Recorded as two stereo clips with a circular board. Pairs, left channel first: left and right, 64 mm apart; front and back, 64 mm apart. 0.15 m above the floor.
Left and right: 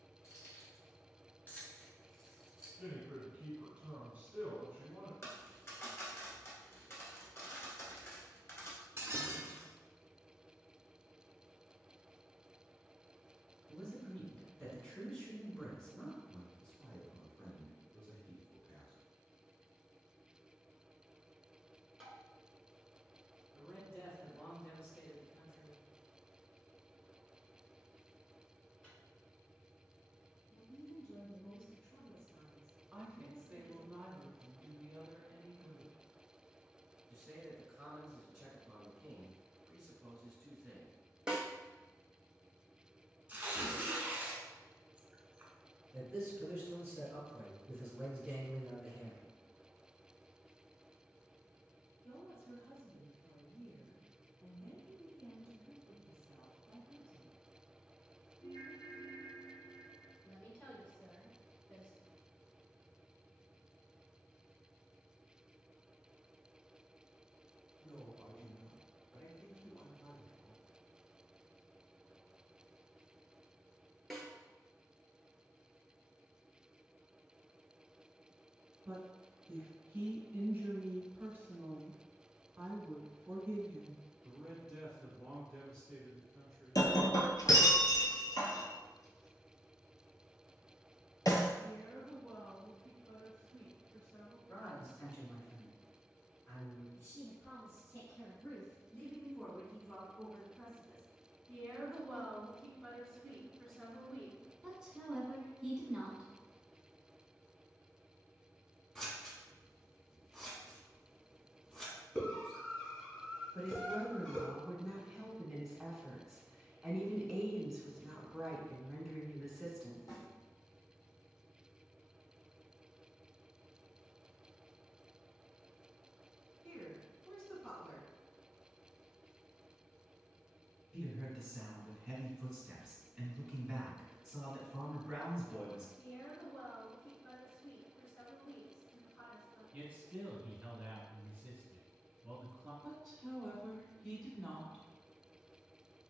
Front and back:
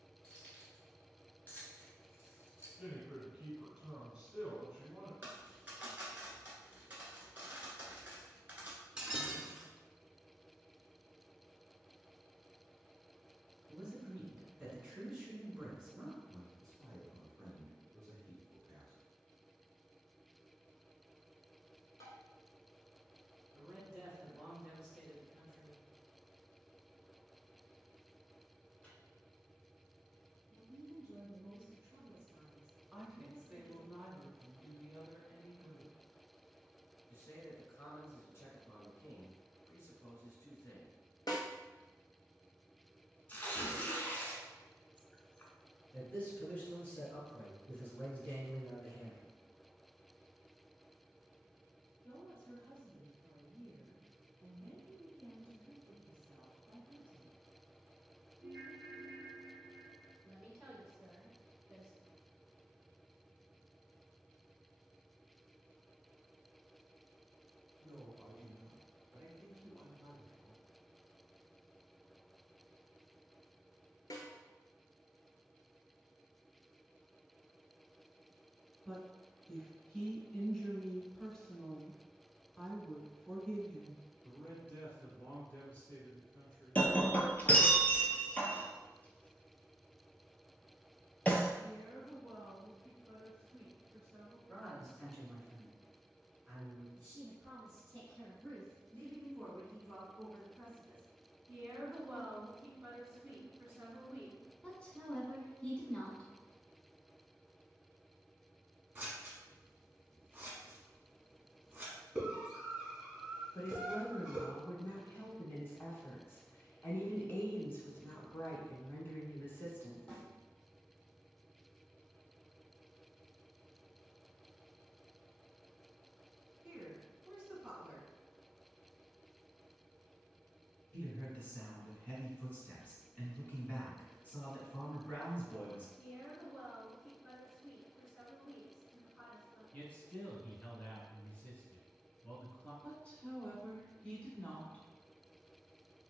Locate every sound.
0.2 s keys jangling: 75° left, 1.5 m; by 2.8 s 15° right, 1.1 m
2.8 s a man speaking: 115° right, 1.3 m
5.2 s a dropped coin: 125° left, 1.0 m
9.0 s breaking glass: 110° right, 0.7 m
13.7 s a man speaking: 130° left, 1.3 m
16.3 s a man speaking: 65° left, 1.3 m
22.0 s tapping: 5° left, 0.7 m
23.5 s a man speaking: 110° left, 1.8 m
28.8 s a microwave: 40° left, 1.2 m
30.5 s a woman speaking: 135° left, 1.5 m
32.9 s a woman speaking: 95° right, 1.1 m
37.1 s a man speaking: 10° right, 1.3 m
41.3 s a snare drum: 10° right, 1.0 m
43.3 s tearing paper: 40° right, 0.7 m
45.9 s a man speaking: 30° right, 1.7 m
52.0 s a woman speaking: 60° left, 1.9 m
58.4 s a ringtone: 90° left, 1.5 m
60.2 s a woman speaking: 115° left, 1.3 m
67.8 s a woman speaking: 95° left, 1.4 m
74.1 s a snare drum: straight ahead, 0.8 m
78.8 s a woman speaking: 75° right, 1.2 m
84.2 s a man speaking: straight ahead, 1.1 m
86.8 s breaking glass: 65° left, 0.6 m
91.6 s a woman speaking: 120° left, 1.4 m
94.5 s a man speaking: 80° left, 2.0 m
97.0 s a woman speaking: 65° left, 1.7 m
98.9 s a woman speaking: 35° left, 1.7 m
101.5 s a woman speaking: 140° left, 1.2 m
104.6 s a woman speaking: 30° right, 1.0 m
109.0 s scissors: 155° left, 1.4 m
112.2 s a scream: 135° left, 1.5 m
113.5 s a woman speaking: 10° right, 1.2 m
120.1 s a snare drum: 75° left, 1.9 m
126.6 s a woman speaking: 140° left, 1.2 m
130.9 s a man speaking: 10° right, 1.5 m
136.0 s a woman speaking: 80° left, 2.0 m
139.7 s a man speaking: 45° right, 1.2 m
142.8 s a woman speaking: 5° left, 1.2 m